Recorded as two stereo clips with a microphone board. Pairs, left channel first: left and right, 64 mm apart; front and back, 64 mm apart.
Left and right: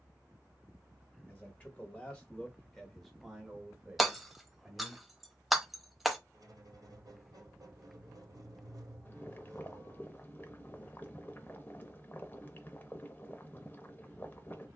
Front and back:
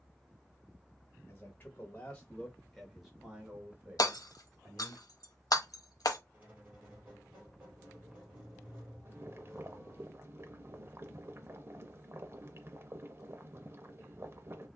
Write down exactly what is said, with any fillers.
As I took a last look at his fine old face, I knew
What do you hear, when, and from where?
1.3 s a man speaking: 35° left, 1.4 m; by 5.0 s 155° right, 1.5 m
4.0 s hammering: straight ahead, 0.6 m
6.3 s a squeak: 120° right, 2 m
9.1 s boiling: 140° left, 0.5 m